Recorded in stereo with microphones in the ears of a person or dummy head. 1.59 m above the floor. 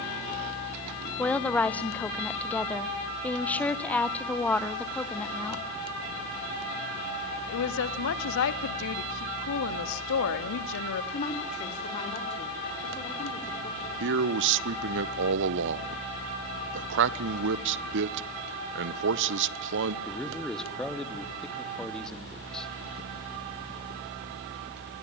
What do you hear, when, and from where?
1.2 s a woman speaking: 10° left (ahead or behind), 1.5 m
7.5 s a woman speaking: 65° left (ahead or behind), 2.5 m
11.1 s a woman speaking: 35° left (ahead or behind), 4.5 m
14.0 s a man speaking: 65° right (ahead or behind), 1.2 m
20.1 s a man speaking: 5° left (ahead or behind), 2.5 m